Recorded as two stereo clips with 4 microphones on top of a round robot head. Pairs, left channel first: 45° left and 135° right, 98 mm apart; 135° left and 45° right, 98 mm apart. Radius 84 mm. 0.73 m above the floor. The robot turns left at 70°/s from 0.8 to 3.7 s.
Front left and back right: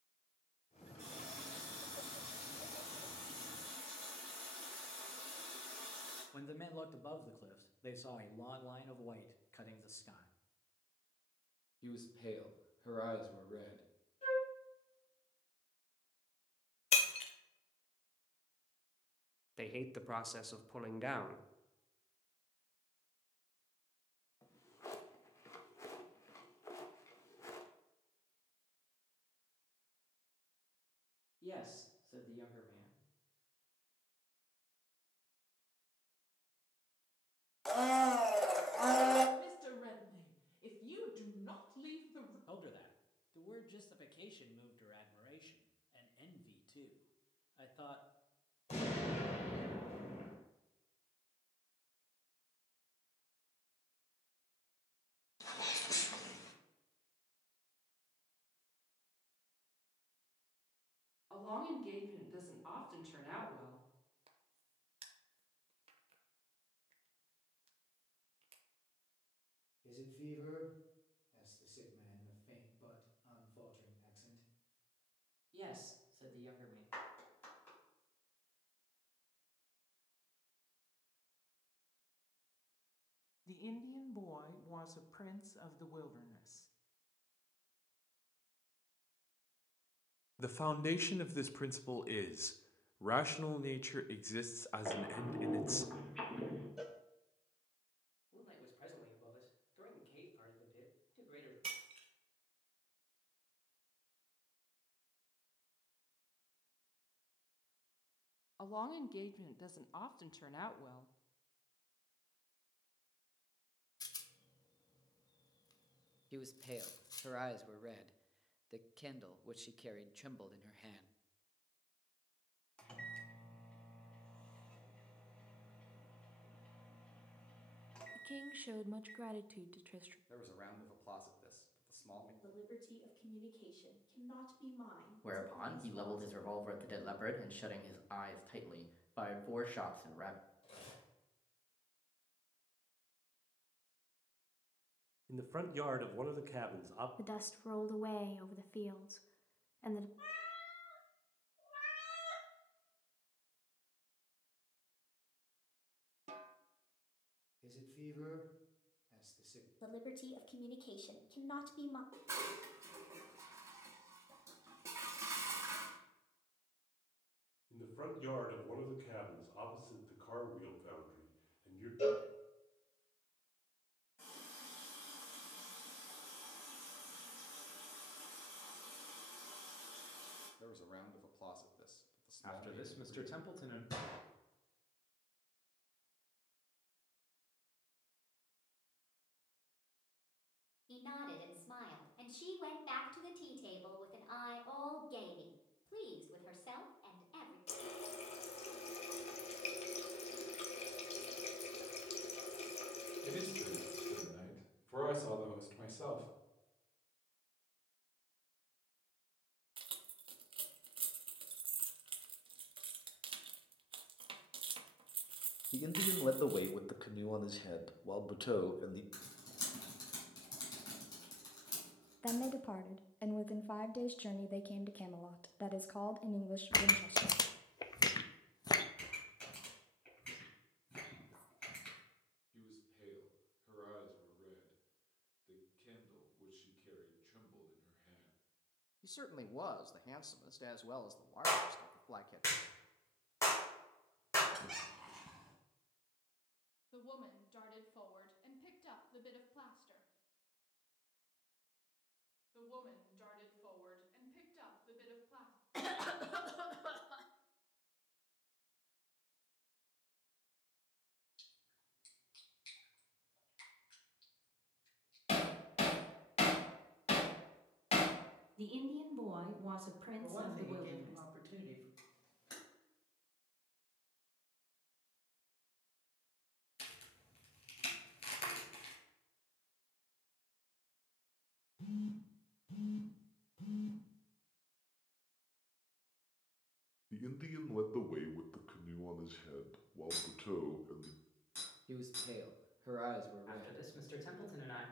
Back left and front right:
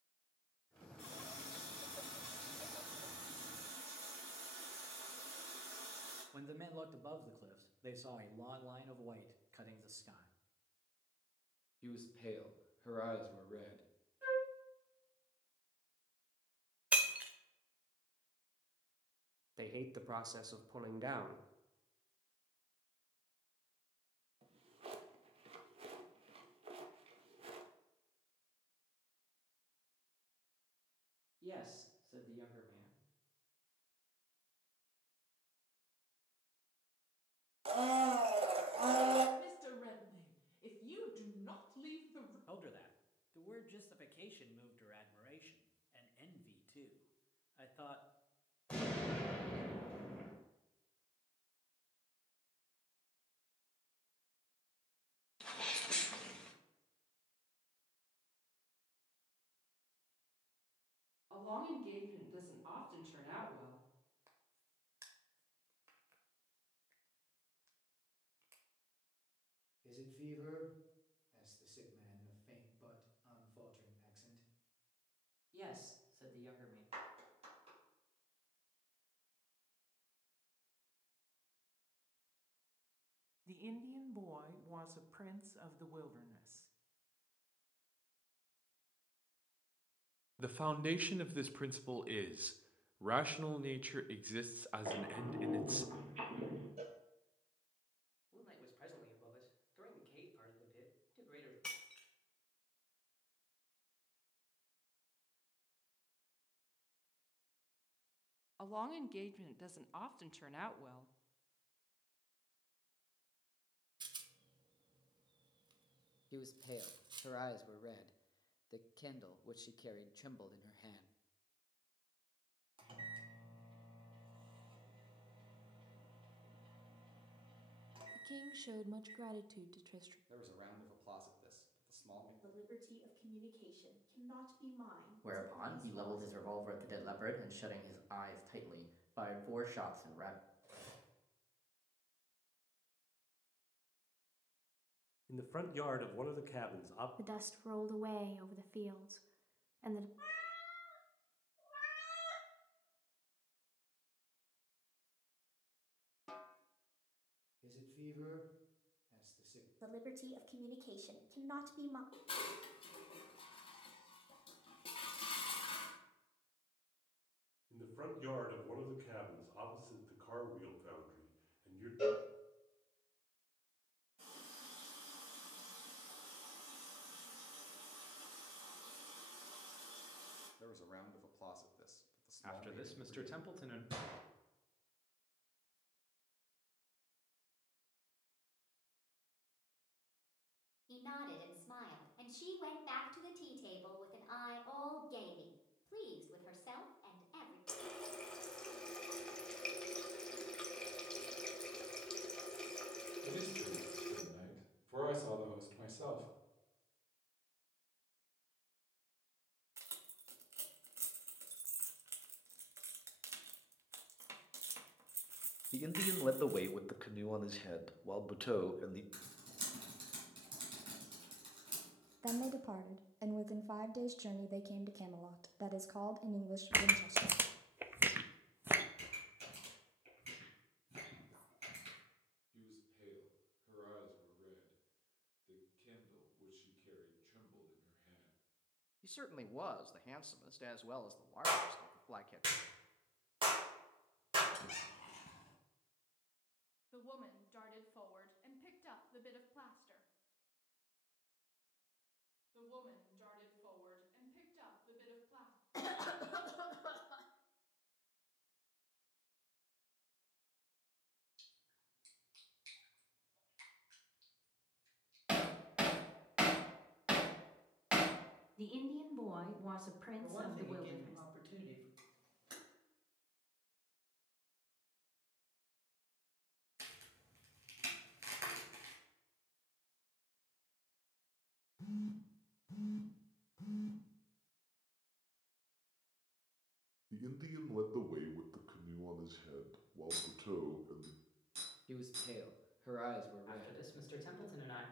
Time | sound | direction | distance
1.0 | a running tap | 160° left | 3 m
6.3 | a man speaking | 5° right | 0.9 m
11.8 | a man speaking | 60° left | 1.3 m
14.2 | a flute | 25° left | 2.5 m
16.9 | breaking glass | 30° left | 0.6 m
19.6 | a man speaking | 45° right | 0.8 m
24.4 | a drawer | 15° right | 0.6 m
31.4 | a man speaking | 5° right | 1.7 m
37.6 | a blender | 45° right | 0.9 m
39.4 | a woman speaking | 80° left | 1.4 m
42.5 | a man speaking | 70° left | 1.1 m
48.7 | an explosion | 55° left | 3 m
55.4 | a sneeze | 60° left | 1.2 m
61.3 | a woman speaking | 45° right | 3 m
64.3 | a crack | 110° right | 0.7 m
69.8 | a man speaking | 40° left | 2.5 m
75.5 | a man speaking | 110° right | 2.5 m
76.9 | a clap | 25° right | 4 m
83.5 | a woman speaking | 10° left | 0.8 m
90.4 | a man speaking | 15° left | 0.6 m
94.8 | a squeak | 40° right | 1.6 m
96.8 | a cowbell | 50° right | 0.5 m
98.3 | a man speaking | 55° left | 2 m
101.6 | breaking glass | 145° right | 0.7 m
108.6 | a woman speaking | 45° left | 0.5 m
114.0 | a rattle | 5° right | 0.7 m
116.3 | a man speaking | 140° left | 0.5 m
122.8 | a microwave | 35° right | 1.4 m
128.2 | a woman speaking | 65° right | 0.5 m
130.3 | a man speaking | 25° right | 1.4 m
132.4 | a woman speaking | 5° left | 3 m
135.2 | a man speaking | 15° right | 1.3 m
140.6 | cutlery clinking | 20° left | 1.8 m
145.3 | a man speaking | straight behind | 0.7 m
147.2 | a woman speaking | straight ahead | 0.6 m
150.2 | a cat meowing | 70° left | 1.5 m
156.3 | a snare drum | 140° right | 0.6 m
157.6 | a man speaking | 45° right | 2 m
159.8 | a woman speaking | 15° left | 1.1 m
162.1 | dishes clattering | 160° left | 0.9 m
167.7 | a man speaking | 15° left | 3.5 m
172.0 | a cowbell | 35° left | 3.5 m
174.2 | a running tap | 20° right | 4 m
180.6 | a man speaking | 80° left | 1.0 m
182.4 | a man speaking | 30° left | 1.2 m
183.9 | a gunshot | 5° right | 3 m
190.9 | a woman speaking | 85° left | 2 m
197.7 | a running tap | 50° left | 0.8 m
203.2 | a man speaking | 25° right | 3.5 m
209.8 | keys jangling | 105° right | 0.6 m
215.7 | a man speaking | 60° left | 0.7 m
219.1 | typing on a keyboard | 5° right | 3 m
222.2 | a woman speaking | 20° right | 0.6 m
226.7 | a pop | 15° left | 0.6 m
228.9 | a pop | 30° right | 4 m
232.5 | a man speaking | 30° right | 3 m
239.0 | a man speaking | 60° left | 0.6 m
241.4 | a clap | 15° right | 3 m
244.5 | a squeak | 140° left | 0.9 m
246.9 | a woman speaking | 65° left | 1.3 m
252.5 | a woman speaking | 35° right | 3 m
255.7 | a cough | 135° left | 0.7 m
261.4 | a splash | 5° left | 4 m
265.3 | hammering | 35° left | 1.5 m
268.6 | a woman speaking | 125° right | 1.6 m
270.2 | a man speaking | 80° right | 2.5 m
272.0 | a camera shutter | straight ahead | 3.5 m
276.8 | a crack | 15° left | 2.5 m
281.8 | a phone buzzing | 75° left | 0.7 m
287.1 | a man speaking | 30° right | 0.7 m
290.1 | a clink | 25° right | 3.5 m
291.9 | a man speaking | 120° right | 1.0 m
293.5 | a man speaking | 95° left | 2.5 m